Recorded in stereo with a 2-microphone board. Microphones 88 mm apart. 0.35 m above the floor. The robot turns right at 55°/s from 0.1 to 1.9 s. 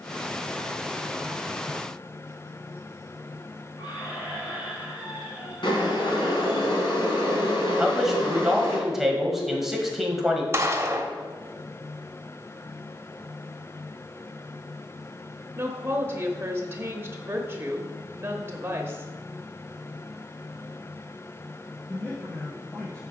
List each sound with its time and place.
3.8 s a squeak: 65° left (ahead or behind), 4 m
5.6 s boiling: 70° left (ahead or behind), 2 m
7.8 s a man speaking: 5° right (ahead or behind), 1.7 m
10.5 s a gunshot: 30° right (ahead or behind), 1.0 m
15.6 s a woman speaking: 30° right (ahead or behind), 0.9 m
21.9 s a man speaking: 10° left (ahead or behind), 3.5 m